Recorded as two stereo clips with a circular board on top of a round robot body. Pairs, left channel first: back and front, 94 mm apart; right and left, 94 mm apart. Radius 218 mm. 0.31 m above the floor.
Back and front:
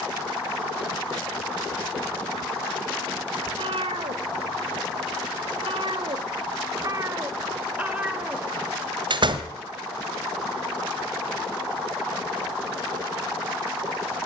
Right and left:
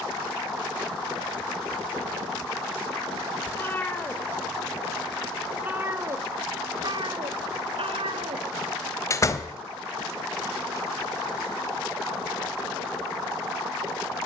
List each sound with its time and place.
3.5 s a cat meowing: 20° right, 2.5 m; by 8.5 s 80° left, 2.5 m
9.1 s a door slam: 30° right, 1.8 m